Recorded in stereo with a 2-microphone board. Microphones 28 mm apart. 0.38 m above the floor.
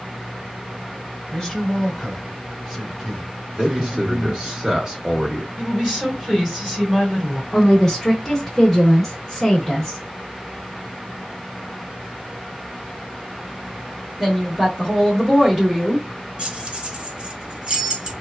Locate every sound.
1.3 s a man speaking: 15° left (ahead or behind), 1.6 m; by 4.6 s 40° right (ahead or behind), 1.4 m
3.6 s a man speaking: 25° right (ahead or behind), 0.9 m
5.6 s a woman speaking: 25° right (ahead or behind), 1.8 m
7.5 s a woman speaking: centre (ahead or behind), 1.0 m
14.2 s a woman speaking: 10° right (ahead or behind), 1.3 m
16.4 s keys jangling: 40° right (ahead or behind), 0.8 m